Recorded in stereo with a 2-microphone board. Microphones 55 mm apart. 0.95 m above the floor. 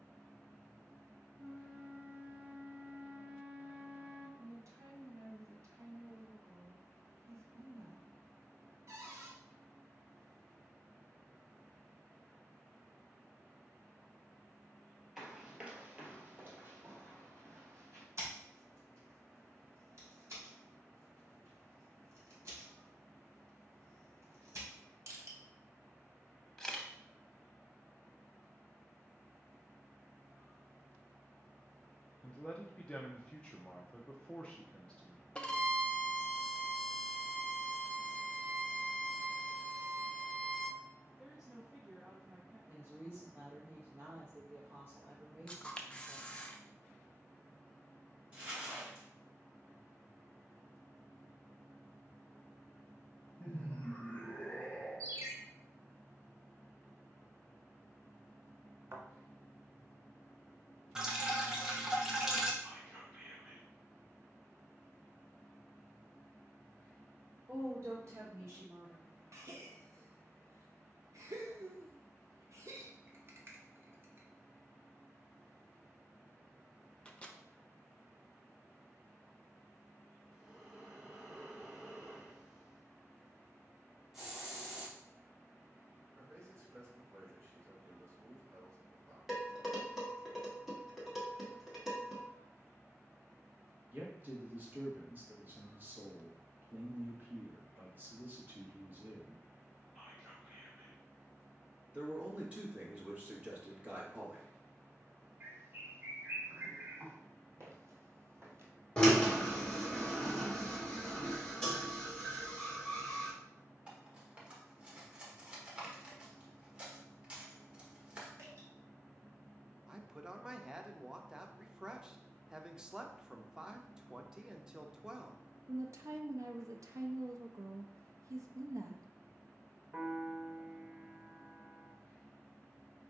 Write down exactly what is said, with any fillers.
And the tiny nose is a tiny little boy. He's Una. And let it be done in the future, Martha, before she comes to me. There is no figure out of my pen. In his recent letter, he denies that the apostle ever made such a confession. Oh, don't tempt me, she moaned. Her face expressed the pleasure she took in the smooth petals of the flower. Yet did the disturbance that was in his soul plainly appear by the solicitude he was in. I come near thee. There were only two things which suggested Guy Polly. I put on my hat and walked out refreshed, having slept from five twenty until twelve. From the time when I was a tiny little girl, he's Una.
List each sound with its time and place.
1.4 s a flute: 25° right (ahead or behind), 0.6 m
4.4 s a woman speaking: 70° right (ahead or behind), 1.6 m
8.9 s a cupboard door: 60° right (ahead or behind), 1.1 m
15.2 s running footsteps: 5° right (ahead or behind), 1.3 m; by 18.1 s 55° right (ahead or behind), 2.5 m
18.2 s scissors: 55° right (ahead or behind), 2.5 m
25.1 s crushing: 60° right (ahead or behind), 1.1 m
26.6 s a camera shutter: 5° left (ahead or behind), 0.8 m
32.2 s a man speaking: 20° left (ahead or behind), 0.6 m
35.4 s a violin: 20° left (ahead or behind), 0.6 m
41.2 s a woman speaking: 10° right (ahead or behind), 0.9 m
42.7 s a woman speaking: 35° right (ahead or behind), 0.9 m
45.5 s a camera shutter: 20° left (ahead or behind), 0.6 m
48.3 s crumpling: 25° right (ahead or behind), 2.5 m
53.4 s laughter: 20° left (ahead or behind), 0.9 m
55.0 s a ringtone: 75° right (ahead or behind), 1.2 m
58.9 s a thud: 55° right (ahead or behind), 1.3 m
61.0 s dripping: 10° right (ahead or behind), 0.8 m
62.6 s whispering: 25° right (ahead or behind), 2.5 m
67.5 s a woman speaking: 50° right (ahead or behind), 1.3 m
69.3 s a gasp: 75° right (ahead or behind), 1.0 m
73.1 s a rattle: 45° right (ahead or behind), 0.9 m
77.0 s a microwave: 15° left (ahead or behind), 0.5 m
80.3 s breathing: 15° right (ahead or behind), 1.2 m
84.1 s a hiss: 10° right (ahead or behind), 2.5 m
86.2 s a man speaking: 50° right (ahead or behind), 3 m
89.3 s dishes clattering: 5° right (ahead or behind), 1.3 m
93.9 s a man speaking: 30° right (ahead or behind), 1.6 m
100.0 s whispering: 30° right (ahead or behind), 2.5 m
101.9 s a man speaking: 20° right (ahead or behind), 1.6 m
105.4 s a bird: 35° right (ahead or behind), 1.6 m
107.6 s footsteps: 55° right (ahead or behind), 1.8 m; by 108.7 s 45° right (ahead or behind), 1.3 m
109.0 s a drill: 15° left (ahead or behind), 1.5 m
113.9 s cutlery clinking: 20° right (ahead or behind), 1.3 m
118.4 s dripping: 55° right (ahead or behind), 1.6 m
119.9 s a man speaking: 15° right (ahead or behind), 0.6 m
125.7 s a woman speaking: 70° right (ahead or behind), 0.5 m
129.9 s a piano: 30° right (ahead or behind), 1.0 m